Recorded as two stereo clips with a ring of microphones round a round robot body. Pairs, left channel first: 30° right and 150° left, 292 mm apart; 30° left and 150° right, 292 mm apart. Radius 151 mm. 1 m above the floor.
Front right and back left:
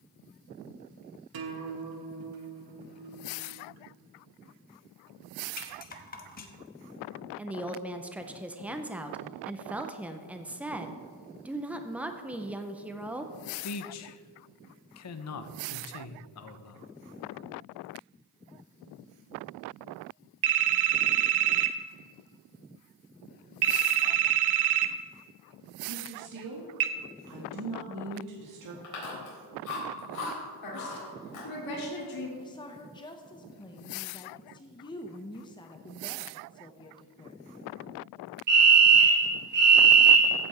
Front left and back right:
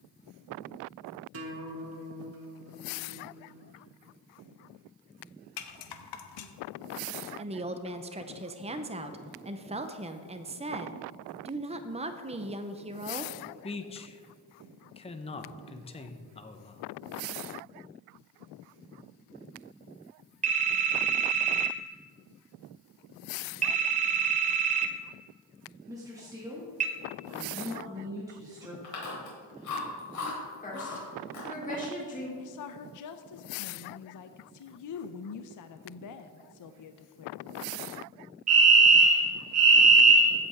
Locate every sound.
1.3 s a guitar: 165° left, 1.3 m
5.6 s a rattle: 35° left, 1.0 m
7.4 s a woman speaking: 135° right, 0.7 m
13.6 s a man speaking: 35° right, 0.8 m
20.4 s a phone ringing: 140° left, 0.9 m
25.9 s a woman speaking: 130° left, 1.8 m
28.8 s chewing: straight ahead, 4 m
30.6 s a woman speaking: 35° right, 3 m
32.4 s a woman speaking: 45° left, 0.6 m
38.5 s a fire alarm: 165° right, 1.8 m